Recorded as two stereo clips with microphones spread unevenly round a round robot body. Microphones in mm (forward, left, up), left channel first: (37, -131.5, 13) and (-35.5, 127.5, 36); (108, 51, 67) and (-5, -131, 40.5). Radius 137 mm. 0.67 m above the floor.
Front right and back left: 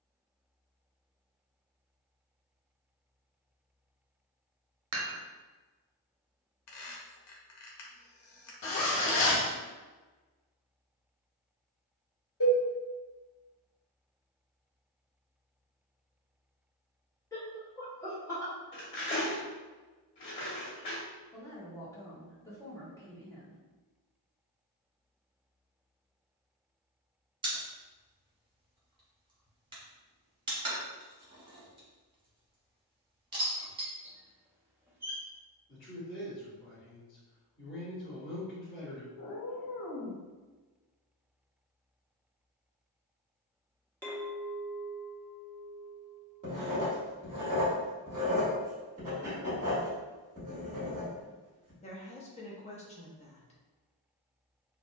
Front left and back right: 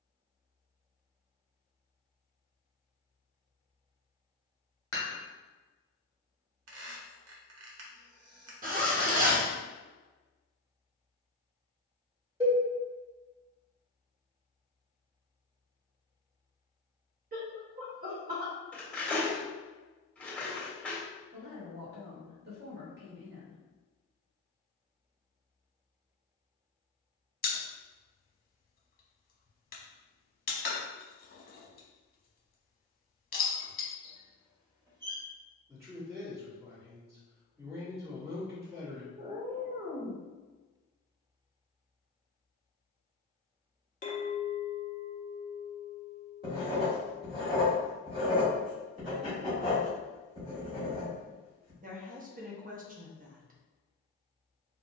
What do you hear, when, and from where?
4.9 s dishes clattering: 135° left, 0.9 m
6.7 s a squeak: 110° right, 0.7 m
8.6 s a zipper: 70° right, 0.7 m
12.4 s a cowbell: 50° right, 1.9 m
17.3 s laughter: 145° right, 0.8 m
18.7 s cutlery clinking: 30° right, 1.4 m
21.3 s a woman speaking: 150° right, 1.2 m
27.4 s a pop: 35° left, 1.0 m
34.0 s a squeak: 170° right, 0.6 m
35.7 s a man speaking: 60° right, 1.5 m
39.2 s a cat meowing: 55° right, 0.8 m
44.0 s a clink: 5° left, 1.3 m
46.4 s writing: 170° left, 1.9 m
51.8 s a woman speaking: 125° right, 0.8 m